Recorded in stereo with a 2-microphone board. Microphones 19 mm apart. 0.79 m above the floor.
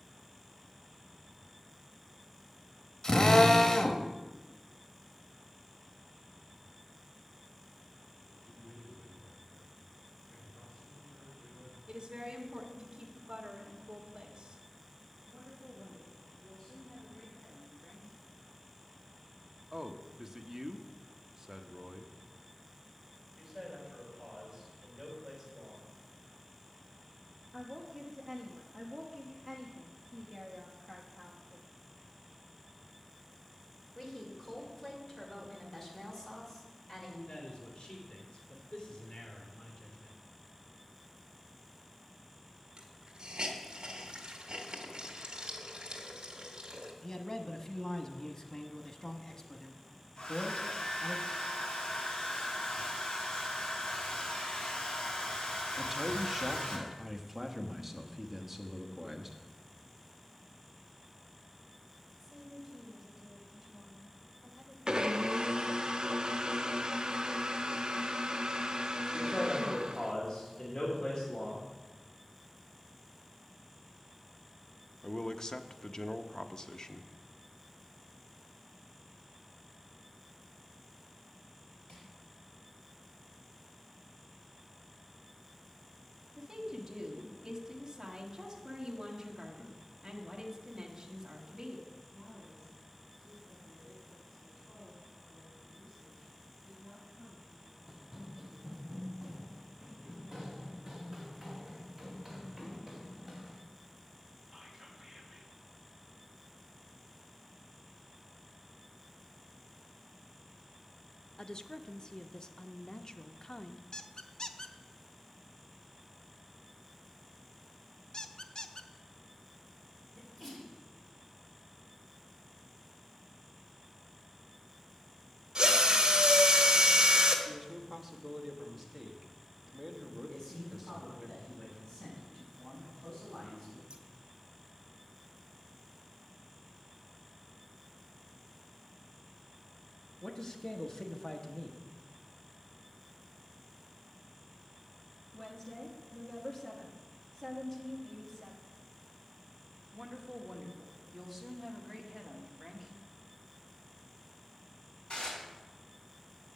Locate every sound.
3.0 s a drill: 35° left (ahead or behind), 0.8 m
8.2 s a man speaking: 25° left (ahead or behind), 3.5 m
11.9 s a woman speaking: 50° right (ahead or behind), 1.5 m
15.3 s a woman speaking: 40° left (ahead or behind), 1.9 m
19.7 s a man speaking: 25° right (ahead or behind), 0.6 m
23.4 s a man speaking: 5° left (ahead or behind), 4 m
27.5 s a woman speaking: centre (ahead or behind), 0.9 m
34.0 s a woman speaking: 30° left (ahead or behind), 2.5 m
37.3 s a man speaking: 65° left (ahead or behind), 2.5 m
42.8 s a hiss: 45° right (ahead or behind), 1.3 m
47.0 s a man speaking: 25° left (ahead or behind), 0.9 m
50.2 s a hair dryer: 65° left (ahead or behind), 2.5 m
55.8 s a man speaking: 5° right (ahead or behind), 0.9 m
62.2 s a woman speaking: 5° left (ahead or behind), 2.5 m
64.9 s a blender: 45° right (ahead or behind), 0.5 m
69.1 s a man speaking: 45° left (ahead or behind), 1.9 m
75.0 s a man speaking: 35° left (ahead or behind), 0.5 m
81.9 s crushing: 65° left (ahead or behind), 4.5 m
86.4 s a woman speaking: 25° right (ahead or behind), 1.4 m
92.1 s a woman speaking: 45° left (ahead or behind), 4.5 m
97.9 s running footsteps: 10° right (ahead or behind), 0.8 m; by 103.6 s 5° left (ahead or behind), 5 m
104.5 s whispering: centre (ahead or behind), 2.0 m
111.4 s a woman speaking: 35° left (ahead or behind), 0.5 m
113.9 s a squeak: 45° left (ahead or behind), 0.5 m
120.2 s a sneeze: 25° left (ahead or behind), 3.5 m
125.5 s a drill: 50° right (ahead or behind), 1.1 m
127.5 s a man speaking: centre (ahead or behind), 1.2 m
130.3 s a man speaking: 50° left (ahead or behind), 4.5 m
133.9 s scissors: 50° right (ahead or behind), 0.9 m
140.2 s a man speaking: 35° left (ahead or behind), 1.0 m
145.3 s a woman speaking: 25° left (ahead or behind), 1.7 m
149.9 s a woman speaking: 10° left (ahead or behind), 1.4 m
155.1 s dishes clattering: 80° left, 3.5 m